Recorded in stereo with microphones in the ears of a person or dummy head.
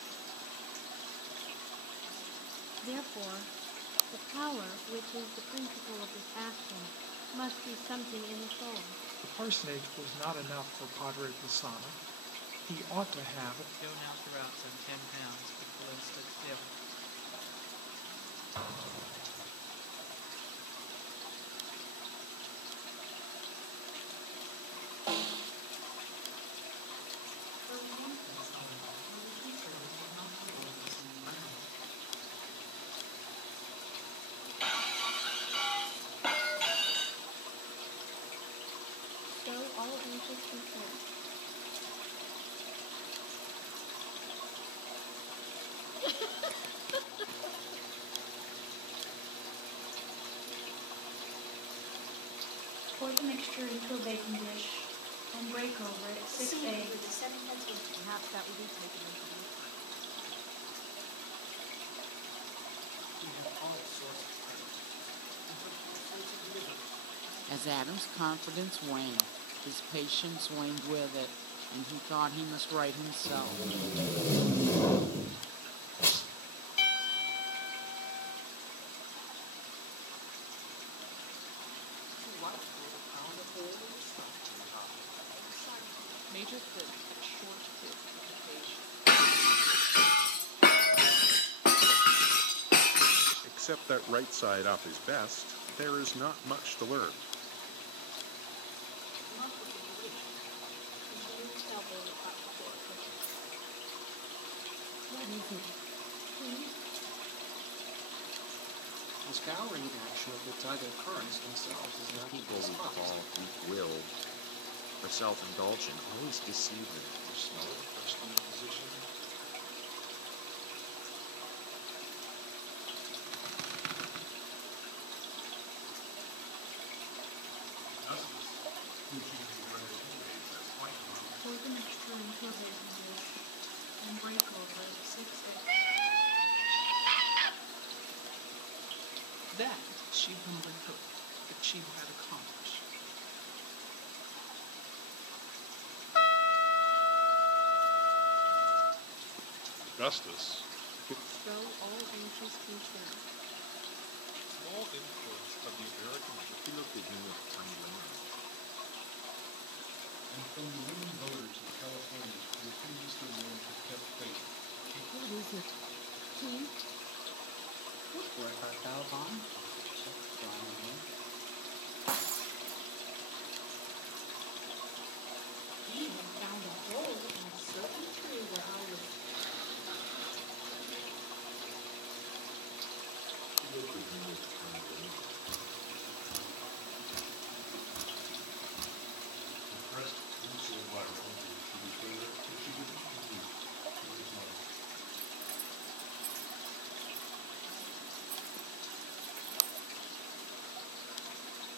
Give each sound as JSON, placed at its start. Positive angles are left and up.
{"t": 2.8, "sound": "a woman speaking", "side_deg": -10, "distance_m": 0.8}
{"t": 9.2, "sound": "a man speaking", "side_deg": -15, "distance_m": 1.2}
{"t": 13.8, "sound": "a man speaking", "side_deg": 55, "distance_m": 1.3}
{"t": 18.6, "sound": "an explosion", "side_deg": -25, "distance_m": 1.8}
{"t": 25.1, "sound": "a snare drum", "side_deg": -25, "distance_m": 1.1}
{"t": 27.7, "sound": "a woman speaking", "side_deg": 85, "distance_m": 8.5}
{"t": 34.6, "sound": "breaking glass", "side_deg": 5, "distance_m": 1.7}
{"t": 39.3, "sound": "a woman speaking", "side_deg": 30, "distance_m": 1.9}
{"t": 46.0, "sound": "a giggle", "side_deg": 20, "distance_m": 1.1}
{"t": 53.0, "sound": "a woman speaking", "side_deg": 0, "distance_m": 6.0}
{"t": 56.3, "sound": "a woman speaking", "side_deg": 65, "distance_m": 3.5}
{"t": 58.0, "sound": "a woman speaking", "side_deg": -55, "distance_m": 0.6}
{"t": 63.2, "sound": "a man speaking", "side_deg": 70, "distance_m": 3.5}
{"t": 67.5, "sound": "a woman speaking", "side_deg": -60, "distance_m": 0.5}
{"t": 73.2, "sound": "tape being pulled", "side_deg": 15, "distance_m": 3.0}
{"t": 76.8, "sound": "a piano", "side_deg": 40, "distance_m": 3.5}
{"t": 82.2, "sound": "a man speaking", "side_deg": 45, "distance_m": 3.0}
{"t": 86.3, "sound": "a woman speaking", "side_deg": -40, "distance_m": 1.5}
{"t": 89.1, "sound": "breaking glass", "side_deg": 45, "distance_m": 0.7}
{"t": 93.4, "sound": "a man speaking", "side_deg": -45, "distance_m": 0.5}
{"t": 99.2, "sound": "a woman speaking", "side_deg": 35, "distance_m": 4.0}
{"t": 103.2, "sound": "a dropped coin", "side_deg": -10, "distance_m": 3.0}
{"t": 105.1, "sound": "a woman speaking", "side_deg": 15, "distance_m": 3.0}
{"t": 109.2, "sound": "a man speaking", "side_deg": -20, "distance_m": 2.5}
{"t": 112.2, "sound": "a man speaking", "side_deg": 75, "distance_m": 0.8}
{"t": 117.2, "sound": "a man speaking", "side_deg": -35, "distance_m": 3.5}
{"t": 123.3, "sound": "a squeak", "side_deg": -55, "distance_m": 1.3}
{"t": 127.9, "sound": "a man speaking", "side_deg": 70, "distance_m": 9.0}
{"t": 131.4, "sound": "a woman speaking", "side_deg": 85, "distance_m": 2.0}
{"t": 135.7, "sound": "a scream", "side_deg": -50, "distance_m": 1.3}
{"t": 139.5, "sound": "a woman speaking", "side_deg": -50, "distance_m": 1.9}
{"t": 146.2, "sound": "a trumpet", "side_deg": 65, "distance_m": 0.6}
{"t": 149.9, "sound": "a man speaking", "side_deg": -5, "distance_m": 0.9}
{"t": 151.2, "sound": "a woman speaking", "side_deg": -60, "distance_m": 0.7}
{"t": 154.5, "sound": "a man speaking", "side_deg": 35, "distance_m": 1.3}
{"t": 156.7, "sound": "a man speaking", "side_deg": 70, "distance_m": 0.7}
{"t": 160.3, "sound": "a man speaking", "side_deg": 0, "distance_m": 7.0}
{"t": 165.1, "sound": "a woman speaking", "side_deg": 20, "distance_m": 0.8}
{"t": 168.1, "sound": "a man speaking", "side_deg": 35, "distance_m": 1.9}
{"t": 172.0, "sound": "breaking glass", "side_deg": -15, "distance_m": 3.0}
{"t": 175.9, "sound": "a woman speaking", "side_deg": 35, "distance_m": 4.5}
{"t": 179.2, "sound": "a sliding door", "side_deg": -15, "distance_m": 6.5}
{"t": 183.6, "sound": "a man speaking", "side_deg": 45, "distance_m": 4.0}
{"t": 185.5, "sound": "dripping", "side_deg": -80, "distance_m": 1.7}
{"t": 189.7, "sound": "a man speaking", "side_deg": 15, "distance_m": 9.5}
{"t": 195.2, "sound": "keys jangling", "side_deg": -55, "distance_m": 2.0}